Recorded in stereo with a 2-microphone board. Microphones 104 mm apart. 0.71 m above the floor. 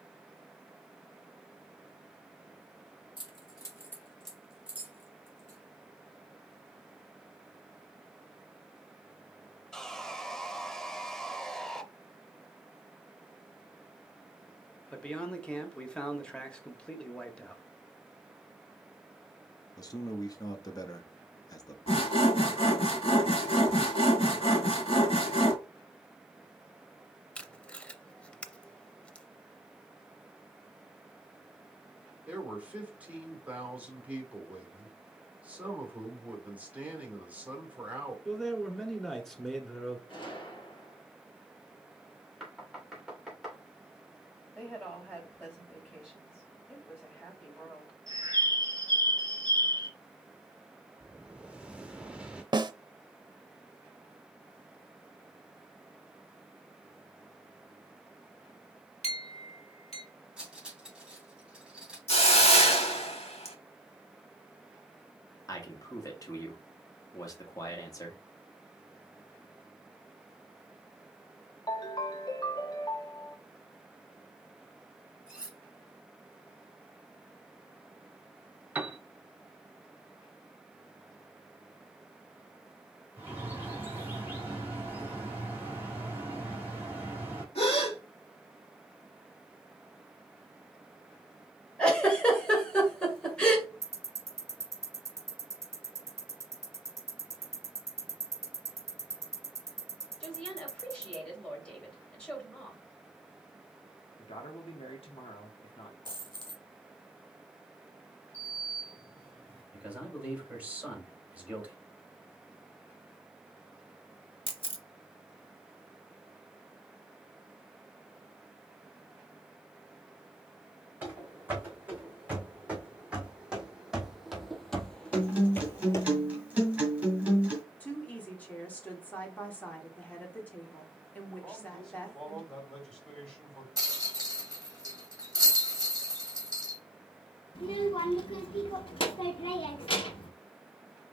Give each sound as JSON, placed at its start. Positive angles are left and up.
{"t": 3.2, "sound": "keys jangling", "side_deg": 50, "distance_m": 2.0}
{"t": 9.7, "sound": "sawing", "side_deg": 5, "distance_m": 0.5}
{"t": 14.9, "sound": "a man speaking", "side_deg": 10, "distance_m": 0.9}
{"t": 19.8, "sound": "a man speaking", "side_deg": 35, "distance_m": 0.9}
{"t": 21.9, "sound": "sawing", "side_deg": 75, "distance_m": 2.0}
{"t": 27.4, "sound": "tape being pulled", "side_deg": 15, "distance_m": 0.6}
{"t": 32.3, "sound": "a man speaking", "side_deg": -15, "distance_m": 2.0}
{"t": 38.2, "sound": "a man speaking", "side_deg": 5, "distance_m": 1.5}
{"t": 40.1, "sound": "a gunshot", "side_deg": 50, "distance_m": 1.7}
{"t": 42.4, "sound": "knocking", "side_deg": 0, "distance_m": 2.0}
{"t": 44.5, "sound": "a woman speaking", "side_deg": 10, "distance_m": 3.5}
{"t": 48.1, "sound": "a bird", "side_deg": -40, "distance_m": 2.0}
{"t": 51.0, "sound": "an explosion", "side_deg": -10, "distance_m": 1.0}
{"t": 52.5, "sound": "a snare drum", "side_deg": -45, "distance_m": 0.6}
{"t": 59.0, "sound": "a clink", "side_deg": 90, "distance_m": 1.6}
{"t": 60.4, "sound": "cutlery clinking", "side_deg": -10, "distance_m": 2.5}
{"t": 62.1, "sound": "a hiss", "side_deg": 90, "distance_m": 1.1}
{"t": 65.5, "sound": "a man speaking", "side_deg": 35, "distance_m": 1.3}
{"t": 71.7, "sound": "a ringtone", "side_deg": 45, "distance_m": 0.7}
{"t": 75.3, "sound": "cutlery clinking", "side_deg": -10, "distance_m": 2.5}
{"t": 78.8, "sound": "a piano", "side_deg": -15, "distance_m": 0.7}
{"t": 83.2, "sound": "a bird", "side_deg": -20, "distance_m": 2.0}
{"t": 87.5, "sound": "a gasp", "side_deg": 75, "distance_m": 1.9}
{"t": 91.8, "sound": "a giggle", "side_deg": 10, "distance_m": 2.0}
{"t": 93.8, "sound": "ticking", "side_deg": -30, "distance_m": 1.9}
{"t": 100.2, "sound": "a woman speaking", "side_deg": 10, "distance_m": 3.0}
{"t": 104.2, "sound": "a man speaking", "side_deg": 65, "distance_m": 1.2}
{"t": 106.0, "sound": "a dropped coin", "side_deg": -45, "distance_m": 1.6}
{"t": 108.3, "sound": "a sliding door", "side_deg": 15, "distance_m": 3.0}
{"t": 109.7, "sound": "a man speaking", "side_deg": -15, "distance_m": 3.0}
{"t": 114.5, "sound": "a camera shutter", "side_deg": 60, "distance_m": 0.8}
{"t": 121.0, "sound": "running footsteps", "side_deg": -20, "distance_m": 3.0}
{"t": 125.1, "sound": "a guitar", "side_deg": -15, "distance_m": 2.0}
{"t": 127.8, "sound": "a woman speaking", "side_deg": 15, "distance_m": 1.7}
{"t": 131.4, "sound": "a man speaking", "side_deg": 5, "distance_m": 3.5}
{"t": 133.8, "sound": "a rattle", "side_deg": -40, "distance_m": 1.4}
{"t": 137.6, "sound": "a child speaking", "side_deg": 60, "distance_m": 1.0}